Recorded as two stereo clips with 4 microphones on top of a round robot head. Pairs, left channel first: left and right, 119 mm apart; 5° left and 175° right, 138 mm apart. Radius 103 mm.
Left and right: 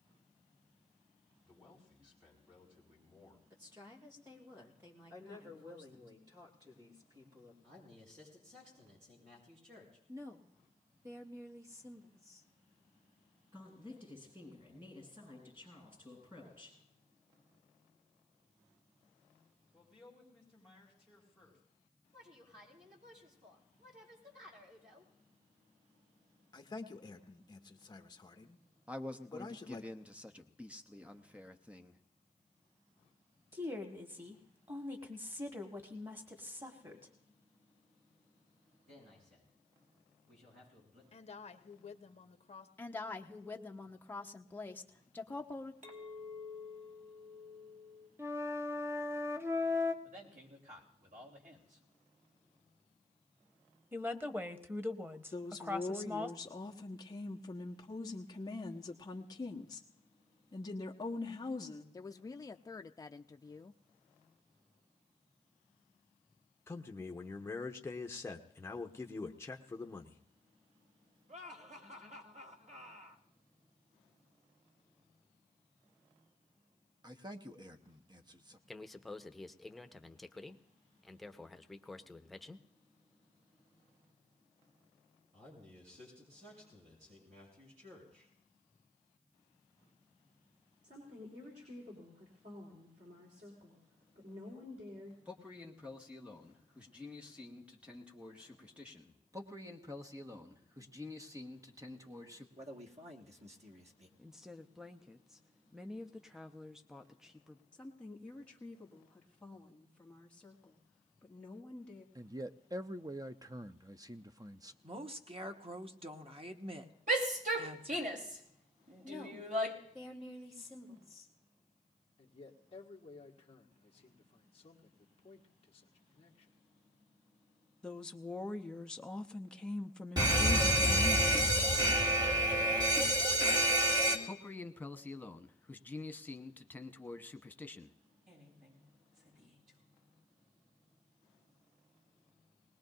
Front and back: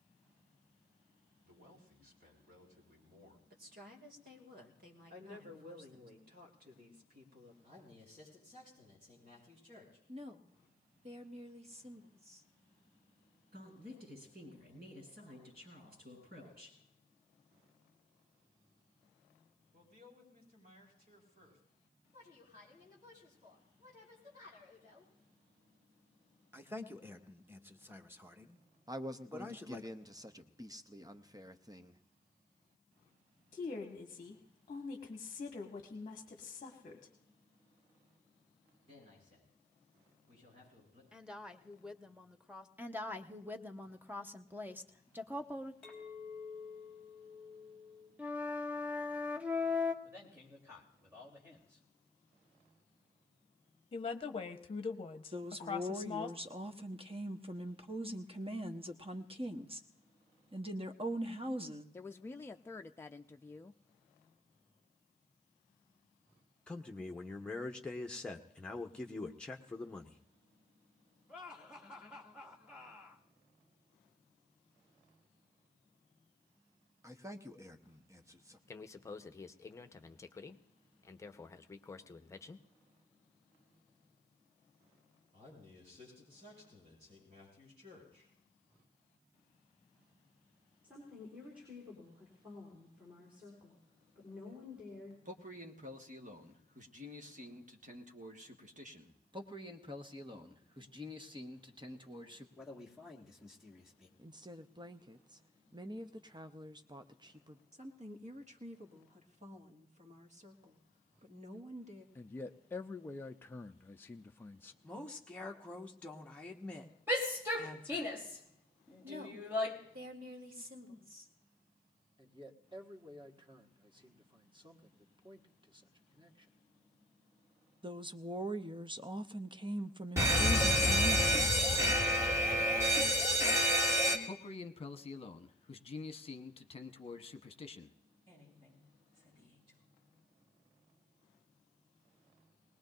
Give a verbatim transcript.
The wealthy spend relatively more. But strive as they would, they might I not never willingly talk to these people of... I'm the assistant sexton at Saint Matthew's Church. No, they are merely symbols. Gaunt lifted his finger and made a sign to Charles to approach. We'll deal with Mister Myers' chair first. What are you hiding in the bushes for? Whatever's the matter, Udo? I thank you, Ayrton, answered Cyrus Harding. I wasn't but going I to get like... into such a beastly unfair thing. Dear Lizzie, only consider what he must have suffered. Then I said, we shall have to... And I, who with them on the cross... And I, who with them on the cross and placed... Jacopo... But then came the cock, with all the hens. He led the way through the woods. Those across warriors a small... often came from imposing commands upon kings, and in their own houses. There was really a third at that interview. Come to me when your marriage day is set, and I will give you a check for the money. I thank you, Ayrton, answered some... Can we suppose that he is ignorant of antiquity, and therefore has recourse to invention? I'm the assistant sexton at Saint Matthew's Church. Something irretrievable had fallen from our circle, but no one dared... Popery and prelacy alone, whose genius seemed to tend towards superstition. Popery and prelacy alone, whose genius seemed to tend towards... Super Whether we find this mysterious being... Instead of blankets, many of the travelers bought the cheaper... Something irretrievable had fallen from our circle, but no one dared... And yet, every way I turned, I seemed to find... Most scarecrows don't, I admit. Mister Venus! Do no, you like... they are merely symbols. And yet, every way I turned, I seemed to find something that pointed to such a connection. Those warriors often came from... Popery and prelacy alone, whose genius seemed to tend towards superstition. Anything, said the angel.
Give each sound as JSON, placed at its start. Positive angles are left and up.
{"t": 1.4, "sound": "a man speaking", "azimuth_deg": -170, "distance_m": 4.5}
{"t": 3.5, "sound": "a woman speaking", "azimuth_deg": -165, "distance_m": 2.5}
{"t": 5.1, "sound": "a woman speaking", "azimuth_deg": -155, "distance_m": 3.0}
{"t": 7.6, "sound": "a man speaking", "azimuth_deg": -120, "distance_m": 5.5}
{"t": 10.1, "sound": "a woman speaking", "azimuth_deg": -150, "distance_m": 1.6}
{"t": 13.5, "sound": "a woman speaking", "azimuth_deg": -165, "distance_m": 9.0}
{"t": 19.7, "sound": "a man speaking", "azimuth_deg": -175, "distance_m": 4.5}
{"t": 22.1, "sound": "a woman speaking", "azimuth_deg": -105, "distance_m": 4.0}
{"t": 26.5, "sound": "a man speaking", "azimuth_deg": 120, "distance_m": 1.3}
{"t": 28.9, "sound": "a man speaking", "azimuth_deg": -155, "distance_m": 0.7}
{"t": 33.5, "sound": "a woman speaking", "azimuth_deg": -45, "distance_m": 1.5}
{"t": 38.9, "sound": "a man speaking", "azimuth_deg": -120, "distance_m": 9.5}
{"t": 41.1, "sound": "a woman speaking", "azimuth_deg": 105, "distance_m": 1.2}
{"t": 42.8, "sound": "a woman speaking", "azimuth_deg": 135, "distance_m": 0.9}
{"t": 45.8, "sound": "a clink", "azimuth_deg": -75, "distance_m": 3.0}
{"t": 48.2, "sound": "a flute", "azimuth_deg": -110, "distance_m": 0.9}
{"t": 50.0, "sound": "a man speaking", "azimuth_deg": -100, "distance_m": 3.5}
{"t": 53.9, "sound": "a woman speaking", "azimuth_deg": -25, "distance_m": 1.1}
{"t": 55.3, "sound": "a woman speaking", "azimuth_deg": 145, "distance_m": 1.2}
{"t": 61.9, "sound": "a woman speaking", "azimuth_deg": 65, "distance_m": 0.5}
{"t": 66.7, "sound": "a man speaking", "azimuth_deg": 75, "distance_m": 0.9}
{"t": 71.3, "sound": "laughter", "azimuth_deg": -90, "distance_m": 2.0}
{"t": 77.0, "sound": "a man speaking", "azimuth_deg": -115, "distance_m": 0.9}
{"t": 78.7, "sound": "a man speaking", "azimuth_deg": 0, "distance_m": 0.9}
{"t": 85.3, "sound": "a man speaking", "azimuth_deg": -125, "distance_m": 5.5}
{"t": 90.8, "sound": "a woman speaking", "azimuth_deg": -90, "distance_m": 3.5}
{"t": 95.2, "sound": "a man speaking", "azimuth_deg": -170, "distance_m": 1.5}
{"t": 99.3, "sound": "a man speaking", "azimuth_deg": -140, "distance_m": 1.2}
{"t": 102.6, "sound": "a man speaking", "azimuth_deg": -85, "distance_m": 1.6}
{"t": 104.2, "sound": "a woman speaking", "azimuth_deg": -175, "distance_m": 0.6}
{"t": 107.7, "sound": "a woman speaking", "azimuth_deg": 170, "distance_m": 1.8}
{"t": 112.2, "sound": "a man speaking", "azimuth_deg": -55, "distance_m": 0.5}
{"t": 114.8, "sound": "a woman speaking", "azimuth_deg": -75, "distance_m": 1.3}
{"t": 117.1, "sound": "a shout", "azimuth_deg": -95, "distance_m": 3.0}
{"t": 119.0, "sound": "a woman speaking", "azimuth_deg": 180, "distance_m": 3.5}
{"t": 122.2, "sound": "a man speaking", "azimuth_deg": 135, "distance_m": 1.6}
{"t": 127.8, "sound": "a woman speaking", "azimuth_deg": 170, "distance_m": 0.7}
{"t": 130.2, "sound": "a fire alarm", "azimuth_deg": -120, "distance_m": 1.7}
{"t": 134.3, "sound": "a man speaking", "azimuth_deg": 20, "distance_m": 1.0}
{"t": 138.3, "sound": "a woman speaking", "azimuth_deg": -115, "distance_m": 10.0}